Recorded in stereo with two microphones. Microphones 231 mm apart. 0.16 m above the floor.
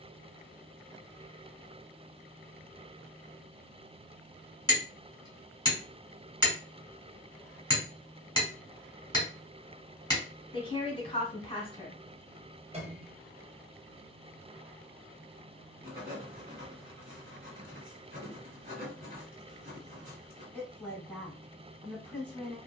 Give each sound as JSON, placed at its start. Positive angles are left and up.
{"t": 4.7, "sound": "hammering", "side_deg": 15, "distance_m": 1.4}
{"t": 10.5, "sound": "a woman speaking", "side_deg": 20, "distance_m": 1.2}
{"t": 12.7, "sound": "a piano", "side_deg": -30, "distance_m": 1.2}
{"t": 15.8, "sound": "writing", "side_deg": -40, "distance_m": 1.9}
{"t": 20.5, "sound": "a woman speaking", "side_deg": 5, "distance_m": 1.1}